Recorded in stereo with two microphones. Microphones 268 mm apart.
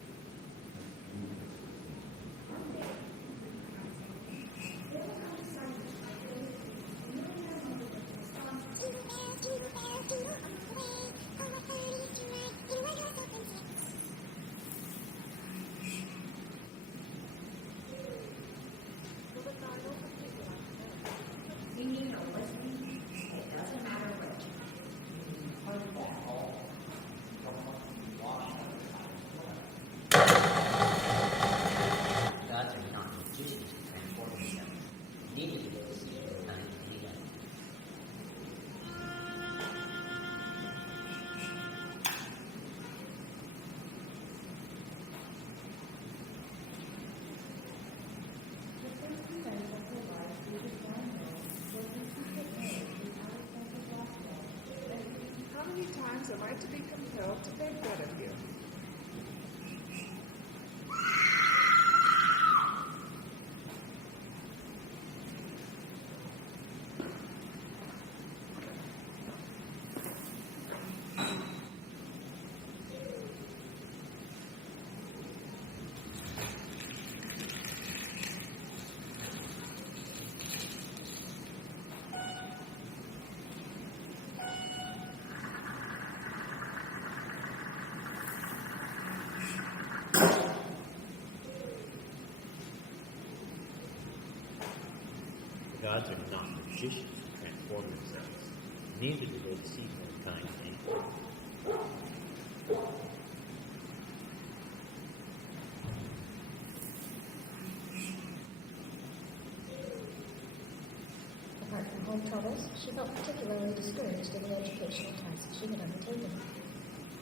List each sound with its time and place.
0.7 s a man speaking: 10° left (ahead or behind), 5.5 m; by 2.1 s 10° right (ahead or behind), 6 m
2.4 s a woman speaking: 25° left (ahead or behind), 5.5 m
8.7 s singing: 20° left (ahead or behind), 0.6 m
13.7 s keys jangling: 15° right (ahead or behind), 0.8 m
19.3 s a woman speaking: 20° left (ahead or behind), 1.0 m
21.8 s a woman speaking: 60° left (ahead or behind), 2.5 m
25.1 s a man speaking: 25° left (ahead or behind), 3.5 m
30.1 s a drill: centre (ahead or behind), 0.8 m
32.4 s a man speaking: 15° right (ahead or behind), 1.7 m
38.8 s a violin: 45° left (ahead or behind), 1.0 m
42.0 s breaking glass: 25° left (ahead or behind), 1.3 m
48.8 s a woman speaking: 30° right (ahead or behind), 1.7 m
55.5 s a woman speaking: 30° left (ahead or behind), 0.9 m
60.9 s a scream: 15° left (ahead or behind), 3.5 m
67.0 s footsteps: 20° right (ahead or behind), 3 m; by 70.8 s 45° left (ahead or behind), 1.9 m
71.2 s a piano: 20° right (ahead or behind), 6 m
76.0 s a crack: 40° left (ahead or behind), 2.0 m
82.1 s a doorbell: 30° left (ahead or behind), 4 m
85.2 s boiling: 60° right (ahead or behind), 1.2 m
90.1 s a door slam: 10° right (ahead or behind), 3 m
95.7 s a man speaking: 30° left (ahead or behind), 0.9 m
100.8 s a dog barking: 20° right (ahead or behind), 1.5 m
105.7 s a whoosh: 20° left (ahead or behind), 2 m
111.6 s a woman speaking: 15° left (ahead or behind), 1.3 m